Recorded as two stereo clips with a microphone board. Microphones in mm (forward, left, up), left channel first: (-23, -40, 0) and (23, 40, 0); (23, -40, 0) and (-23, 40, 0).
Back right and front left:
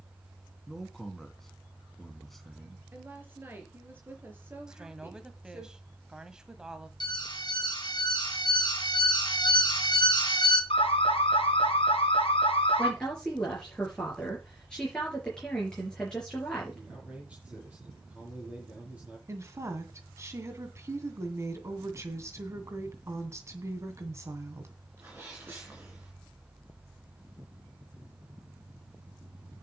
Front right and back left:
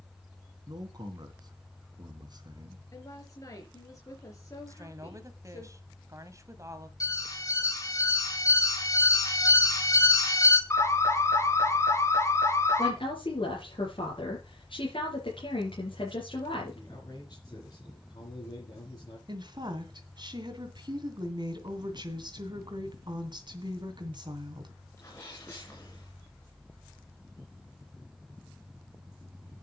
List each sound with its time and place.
0.7 s a man speaking: 150° left, 2.5 m
2.9 s a woman speaking: 10° right, 4 m
4.7 s a woman speaking: 135° left, 1.5 m
7.0 s an alarm: 100° right, 3 m
10.7 s an alarm: 120° right, 2 m
12.8 s a woman speaking: 40° right, 4.5 m
16.8 s a man speaking: 15° right, 5.5 m
19.3 s a woman speaking: 110° left, 2.5 m
25.0 s a sneeze: 5° right, 3.5 m